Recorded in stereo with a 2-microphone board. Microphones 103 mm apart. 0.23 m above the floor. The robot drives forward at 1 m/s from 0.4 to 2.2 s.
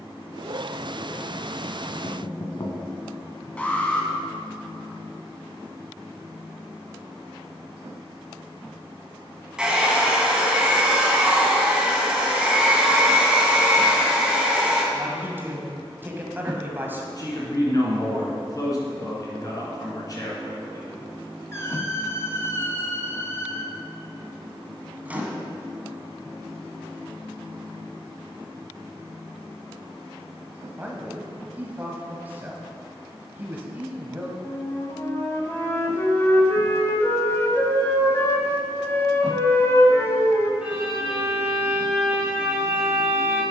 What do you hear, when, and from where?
1.8 s knocking: 55° left (ahead or behind), 1.1 m
3.6 s an alarm: 15° left (ahead or behind), 1.5 m
9.6 s a hair dryer: 10° right (ahead or behind), 1.9 m
14.9 s a man speaking: 20° right (ahead or behind), 1.5 m
17.2 s a man speaking: 40° left (ahead or behind), 2.5 m
21.5 s a squeak: 30° left (ahead or behind), 1.3 m
25.1 s a microwave: 15° right (ahead or behind), 1.4 m
30.8 s a man speaking: 20° right (ahead or behind), 1.2 m
34.4 s a flute: 25° left (ahead or behind), 1.3 m
40.6 s a violin: 10° right (ahead or behind), 3 m